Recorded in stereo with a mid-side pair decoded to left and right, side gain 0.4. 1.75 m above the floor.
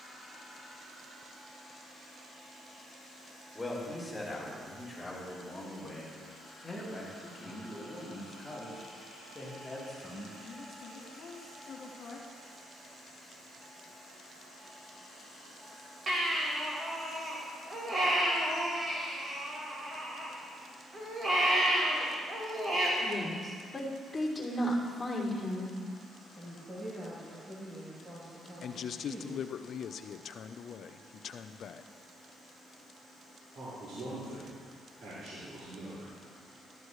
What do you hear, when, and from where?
3.5 s a man speaking: 15° left, 5 m; by 10.3 s 5° left, 11.5 m
10.4 s a woman speaking: 60° left, 2.5 m
16.1 s a baby crying: 30° right, 4 m
23.0 s a woman speaking: 20° left, 5.5 m
26.4 s a woman speaking: 10° right, 3 m
28.6 s a man speaking: 60° left, 0.7 m
33.5 s a man speaking: 50° right, 5.5 m